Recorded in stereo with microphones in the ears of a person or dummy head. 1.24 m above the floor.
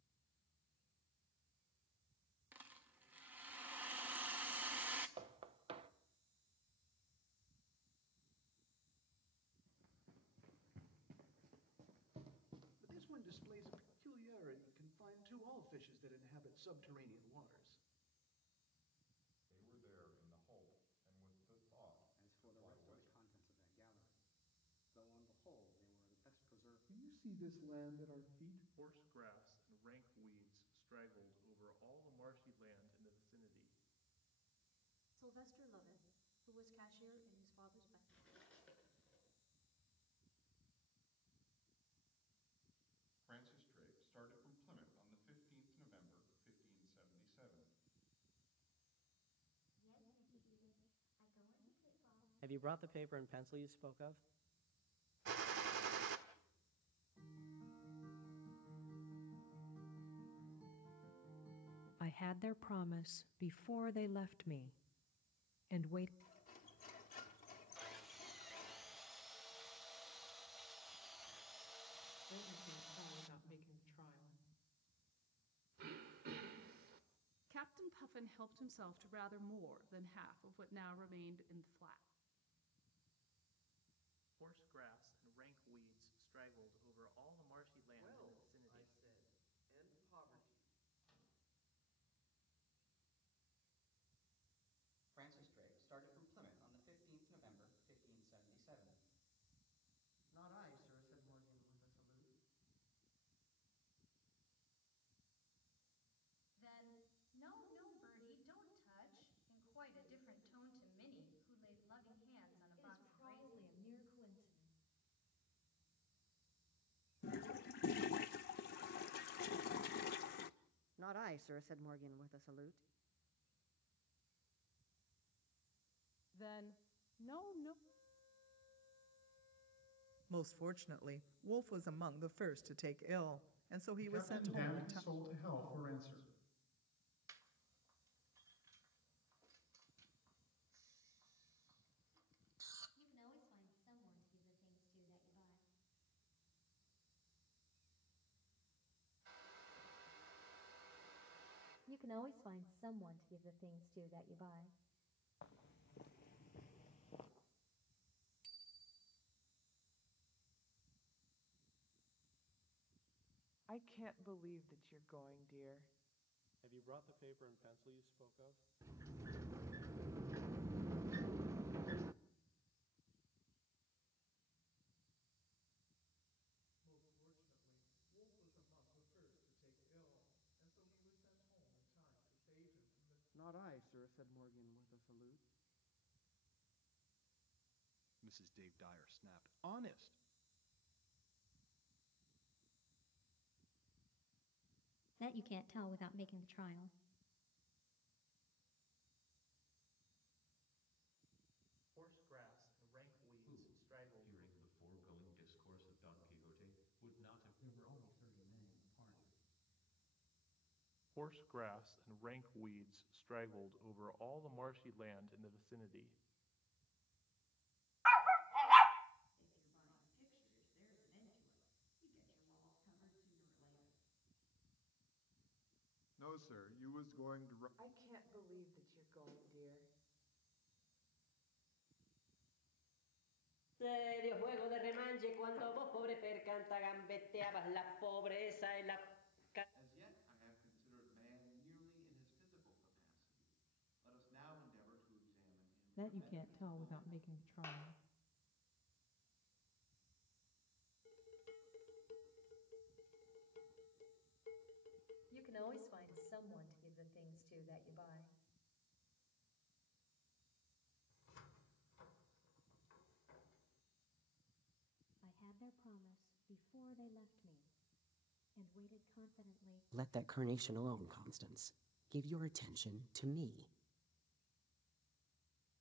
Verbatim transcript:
But this one displays a peculiarity confined to all fishes that inhabit subterranean waters. They were there in the hole, and with the thought, as for the rest of the contents of that gallery, though on the whole they were the best preserved. Do you see this land at our feet? Hoarse grass and rank weeds straggled over all the marshy land in the vicinity. Sylvester Lovett, who was cashier in his father's bank. Francis Drake started from Plymouth on the fifteenth of November, fifteen seventy-seven. Yes, Mister Judith. I go into football. Have you brought the paper and pencil you spoke of? I had their promise before they left me, and wait. About making the trial. Captain Puffin helped himself to rather more than half of what now remained in the flat. Hoarse grass and rank weeds straggled over all the marshy land well, in the vicinity. I said, and poverty. Francis Drake started from Plymouth on the fifteenth of November, fifteen seventy-seven. Not I, sir, said Morgan with a salute. Then, no, no, Bertie, don't touch, in quite a different tone to Minnie, who laid loving hands on a box of raisins. It is probably a mere coincidence. Not I, sir, said Morgan with a salute. Then, no, no. Most fortunately, Wolfe was among the first to take ill, and so he was sent home. Captain damned soul to hell for answer. You can always find someone to give the things to that you buy. You can always find someone to give the things to that you buy. I can't believe that you're going, dear. Have you brought the paper and pencil you spoke of? Most fortunately, Wolfe was among the first to take ill, and so he was sent home in time to save him from the... Not I, sir, said Morgan with a salute. Missus Dave Dyer snapped. Honest! That you can't tell without making the trial. Hoarse grass and rank weeds Who, straggled. Hearing the foregoing discourse of Don Quixote, would not have... There were only thirty men in the party. Hoarse grass and rank weeds straggled over all the marshy land in the vicinity. If you're buying pictures, there's an end to it. You get your walls covered sooner or later. No, sir, you was going to... I can't believe that you're going, dear. Serio juego de remanche cuando vos, pobre percanta, gambeteabas la pobreza y la... As yet, I have considered man merely in his physical capacity. Let us now endeavor to examine him... That you can't tell without making the trial. You can always find someone to give the things to that you buy. I had their promise before they left me, and waited confidently. Let that carnation alone, Constance. Give your attention to me.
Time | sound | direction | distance
2.5 | a rattle | 10° right (ahead or behind) | 1.4 m
5.2 | knocking | 30° right (ahead or behind) | 0.8 m
9.7 | running footsteps | 60° right (ahead or behind) | 5 m
12.8 | a man speaking | 55° right (ahead or behind) | 3 m
19.5 | a man speaking | 15° right (ahead or behind) | 7.5 m
22.2 | a man speaking | 15° left (ahead or behind) | 3.5 m
26.9 | a man speaking | 40° right (ahead or behind) | 2 m
28.8 | a man speaking | 60° right (ahead or behind) | 2.5 m
35.2 | a woman speaking | 85° right | 4 m
38.1 | cutlery clinking | 5° left (ahead or behind) | 10 m
43.3 | a man speaking | centre (ahead or behind) | 6.5 m
49.8 | a woman speaking | 75° left (ahead or behind) | 5 m
52.4 | a man speaking | 45° right (ahead or behind) | 0.5 m
55.2 | a gunshot | 60° right (ahead or behind) | 1.7 m
57.2 | a guitar | 5° right (ahead or behind) | 9.5 m
62.0 | a woman speaking | 40° left (ahead or behind) | 0.6 m
66.2 | cutlery clinking | 35° left (ahead or behind) | 2 m
67.8 | sawing | centre (ahead or behind) | 0.9 m
72.3 | a woman speaking | 45° left (ahead or behind) | 3.5 m
75.8 | throat clearing | 50° right (ahead or behind) | 1.5 m
77.5 | a woman speaking | 55° right (ahead or behind) | 1.0 m
84.4 | a man speaking | 70° right (ahead or behind) | 2 m
87.9 | a woman speaking | 65° right (ahead or behind) | 5.5 m
91.0 | a microwave | 5° left (ahead or behind) | 8.5 m
95.2 | a man speaking | 20° right (ahead or behind) | 7 m
100.3 | a man speaking | 65° left (ahead or behind) | 7.5 m
106.6 | a woman speaking | 80° left | 7 m
112.8 | a woman speaking | 45° left (ahead or behind) | 6.5 m
117.2 | a toilet flushing | 45° left (ahead or behind) | 0.7 m
121.0 | a man speaking | 50° right (ahead or behind) | 0.5 m
126.3 | a woman speaking | 15° left (ahead or behind) | 0.6 m
127.8 | a flute | 15° left (ahead or behind) | 2.5 m
130.3 | a woman speaking | 60° right (ahead or behind) | 0.7 m
134.0 | a man speaking | 55° left (ahead or behind) | 7.5 m
137.3 | laughter | 15° right (ahead or behind) | 2 m
143.0 | a woman speaking | 30° left (ahead or behind) | 8.5 m
149.2 | a hair dryer | 55° right (ahead or behind) | 5.5 m
151.9 | a woman speaking | 20° right (ahead or behind) | 1.2 m
155.4 | footsteps | 55° left (ahead or behind) | 2 m
158.4 | a bicycle bell | 40° right (ahead or behind) | 3.5 m
163.7 | a woman speaking | centre (ahead or behind) | 0.9 m
166.6 | a man speaking | 35° right (ahead or behind) | 1.5 m
168.8 | a sliding door | 15° right (ahead or behind) | 0.6 m
176.8 | a woman speaking | 60° left (ahead or behind) | 6.5 m
183.3 | a man speaking | 55° left (ahead or behind) | 0.9 m
188.2 | a man speaking | 50° right (ahead or behind) | 0.6 m
195.2 | a woman speaking | 40° left (ahead or behind) | 1.2 m
202.0 | a man speaking | 15° right (ahead or behind) | 6 m
203.5 | a man speaking | 45° left (ahead or behind) | 8 m
207.6 | a man speaking | 60° left (ahead or behind) | 7 m
211.2 | a man speaking | 5° right (ahead or behind) | 0.9 m
218.1 | a dog barking | centre (ahead or behind) | 0.6 m
219.4 | a woman speaking | 40° left (ahead or behind) | 8 m
226.2 | a man speaking | 80° left | 1.6 m
227.8 | a woman speaking | 20° right (ahead or behind) | 4 m
229.3 | a snare drum | 15° right (ahead or behind) | 4 m
233.8 | laughter | 45° left (ahead or behind) | 0.8 m
239.8 | a man speaking | 35° right (ahead or behind) | 8.5 m
246.0 | a woman speaking | 35° left (ahead or behind) | 1.3 m
247.6 | a clap | 15° left (ahead or behind) | 3 m
251.1 | dishes clattering | 40° left (ahead or behind) | 3.5 m
255.3 | a woman speaking | 50° left (ahead or behind) | 2.5 m
261.1 | a cupboard door | 60° left (ahead or behind) | 1.7 m
265.2 | a woman speaking | 35° left (ahead or behind) | 1.7 m
269.9 | a woman speaking | 20° right (ahead or behind) | 0.5 m